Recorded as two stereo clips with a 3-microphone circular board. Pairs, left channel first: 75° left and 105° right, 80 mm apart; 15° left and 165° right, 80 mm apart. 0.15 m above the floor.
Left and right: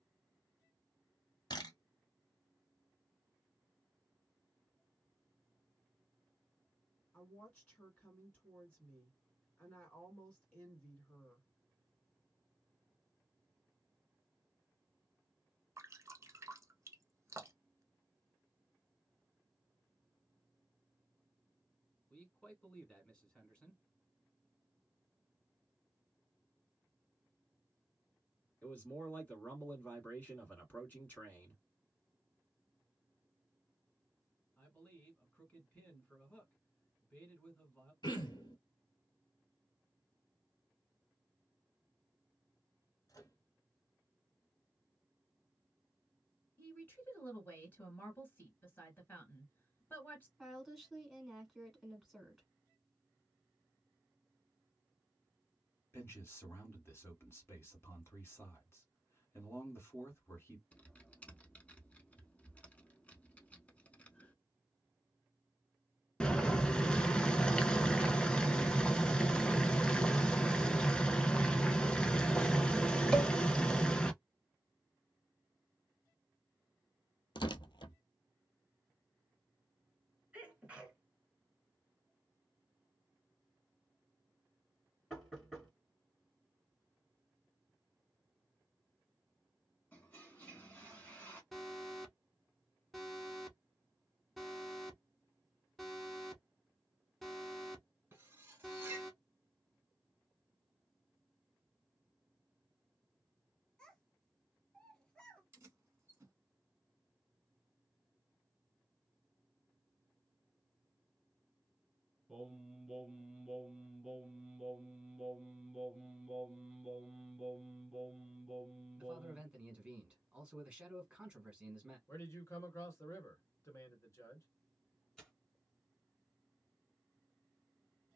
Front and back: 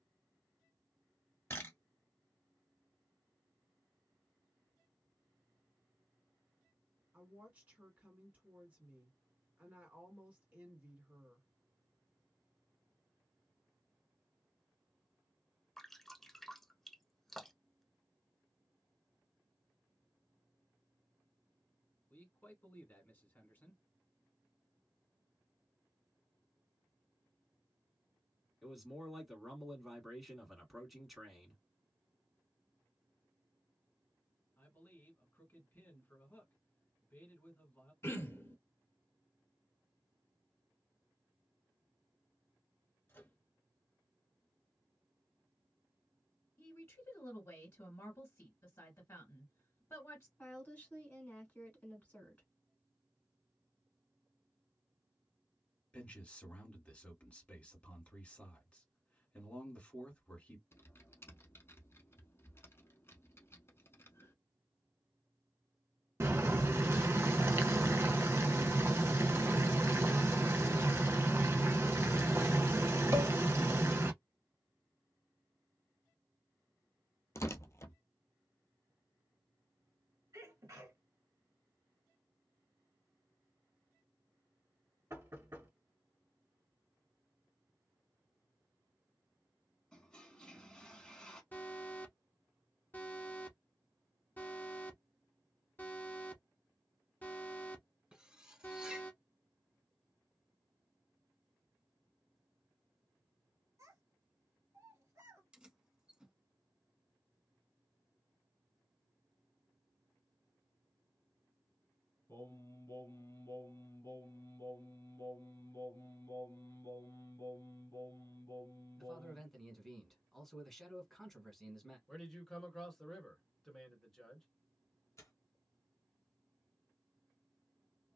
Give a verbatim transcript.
I watched her coming towards me, and I almost envied her. We quite believe that, Missus Henderson. It was more like the rumble and vibration of an approaching train. I believe a crooked pin for a hook, baited with a violent... He retreated a little way to a marble seat beside the fountain, but watched childishly inaccurate and absurd. Benches surrounded this open space upon three sides, and along the fourth were heaped... Boom, boom, boom, boom, boom, boom, boom, boom, boom, boom, boom, boom. The father of Anthony intervened, also with a shadow of controversy in this matter. Where did you come across the river? Demanded the judge.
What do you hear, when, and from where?
1.5 s a camera shutter: 70° left, 1.2 m
7.1 s a woman speaking: 140° left, 1.9 m
15.8 s dripping: 70° right, 0.7 m
22.1 s a man speaking: 20° left, 1.4 m
28.6 s a man speaking: 110° left, 1.7 m
34.6 s a man speaking: 30° left, 1.5 m
38.0 s throat clearing: 70° left, 1.4 m
43.1 s a microwave: 65° left, 1.2 m
46.6 s a woman speaking: 35° left, 1.4 m
50.4 s a woman speaking: 25° right, 1.5 m
55.9 s a man speaking: 70° left, 1.7 m
60.7 s typing on a keyboard: 20° left, 0.7 m
66.2 s boiling: 150° left, 0.6 m
73.1 s dishes clattering: 150° left, 1.7 m
77.3 s tearing paper: 70° left, 0.5 m
80.3 s a sneeze: 170° right, 1.5 m
85.1 s knocking: 160° left, 1.8 m
89.9 s a toilet flushing: 75° left, 1.1 m
91.5 s an alarm: 10° right, 0.8 m
98.1 s cutlery clinking: 100° right, 0.8 m
103.8 s a child speaking: 155° left, 1.9 m
105.5 s keys jangling: 100° right, 1.3 m
112.3 s singing: 20° right, 1.2 m
119.0 s a man speaking: 60° right, 1.3 m
122.1 s a man speaking: 100° left, 1.6 m
125.2 s tearing paper: straight ahead, 1.4 m